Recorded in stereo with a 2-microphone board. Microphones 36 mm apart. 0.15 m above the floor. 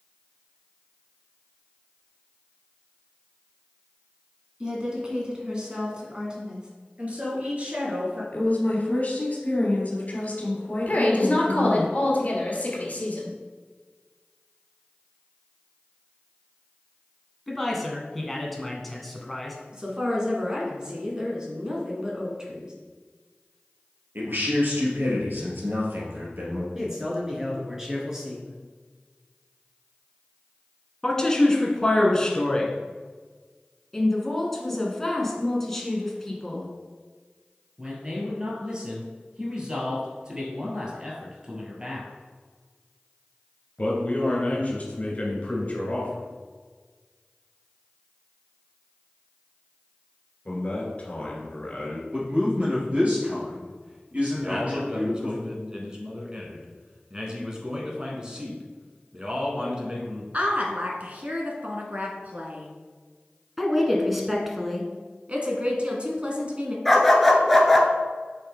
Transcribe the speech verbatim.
Yeah, dedicated herself to Artemis. It was my first experience of trusting quite Perry does not call it wholeheartedly. altogether a sickly season. Goodbye, sir, he added to my intense surprise. So far as ever I can see, there is nothing but oak trees. It was sheer stupidity since nothing could have been more. He had seldom beheld a more cheerful scene. Our tissues require restoring. In the vault was a vast multitude of people. When they would not listen, he resolved to make one last effort to win her back. But we aren't anxious to make any premature offer. From that time, her added, but movement of this kind isn't Now that actually was able to. opened and his mother entered, and as he was going to find a seat, they all wanted to make room. I'd like to hear the phonograph play. I waited respectfully. It's a great deal too pleasant to be missed.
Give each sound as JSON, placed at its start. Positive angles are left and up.
{"t": 4.6, "sound": "a woman speaking", "side_deg": -20, "distance_m": 1.6}
{"t": 7.0, "sound": "a woman speaking", "side_deg": -40, "distance_m": 3.0}
{"t": 8.3, "sound": "a woman speaking", "side_deg": 40, "distance_m": 2.5}
{"t": 10.9, "sound": "a woman speaking", "side_deg": 45, "distance_m": 2.0}
{"t": 17.5, "sound": "a man speaking", "side_deg": 5, "distance_m": 1.2}
{"t": 19.7, "sound": "a woman speaking", "side_deg": -20, "distance_m": 1.9}
{"t": 24.1, "sound": "a man speaking", "side_deg": -60, "distance_m": 2.5}
{"t": 26.8, "sound": "a man speaking", "side_deg": -15, "distance_m": 2.0}
{"t": 31.0, "sound": "a woman speaking", "side_deg": 15, "distance_m": 1.4}
{"t": 33.9, "sound": "a woman speaking", "side_deg": 10, "distance_m": 1.6}
{"t": 37.8, "sound": "a man speaking", "side_deg": -20, "distance_m": 2.5}
{"t": 43.8, "sound": "a man speaking", "side_deg": 35, "distance_m": 2.5}
{"t": 50.5, "sound": "a man speaking", "side_deg": 35, "distance_m": 2.5}
{"t": 52.1, "sound": "a man speaking", "side_deg": -35, "distance_m": 3.0}
{"t": 54.4, "sound": "a man speaking", "side_deg": -20, "distance_m": 1.5}
{"t": 60.3, "sound": "a woman speaking", "side_deg": -40, "distance_m": 1.3}
{"t": 63.6, "sound": "a woman speaking", "side_deg": -5, "distance_m": 1.3}
{"t": 65.3, "sound": "a woman speaking", "side_deg": -30, "distance_m": 1.3}
{"t": 66.8, "sound": "a dog barking", "side_deg": 5, "distance_m": 1.1}